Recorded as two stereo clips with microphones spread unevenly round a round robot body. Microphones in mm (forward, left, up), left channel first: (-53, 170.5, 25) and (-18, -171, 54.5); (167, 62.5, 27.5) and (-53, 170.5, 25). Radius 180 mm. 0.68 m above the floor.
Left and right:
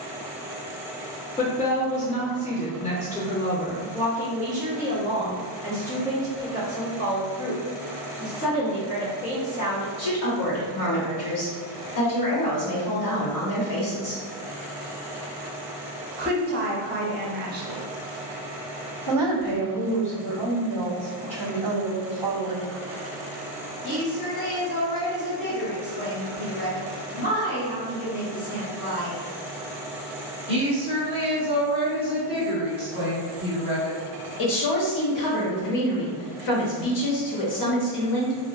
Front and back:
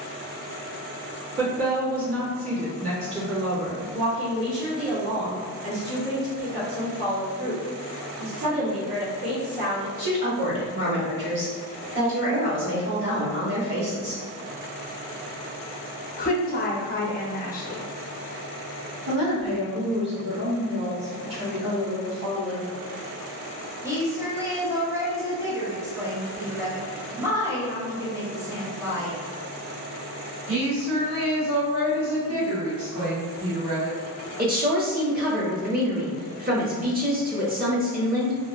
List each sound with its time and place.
1.4 s a woman speaking: 155° left, 1.3 m
3.9 s a woman speaking: 150° left, 1.4 m
10.0 s a woman speaking: 110° left, 1.5 m
16.2 s a woman speaking: 35° right, 0.6 m
19.1 s a woman speaking: 120° left, 1.3 m
23.8 s a woman speaking: 80° left, 1.1 m
30.5 s a woman speaking: 160° right, 1.3 m
34.4 s a woman speaking: 105° left, 1.1 m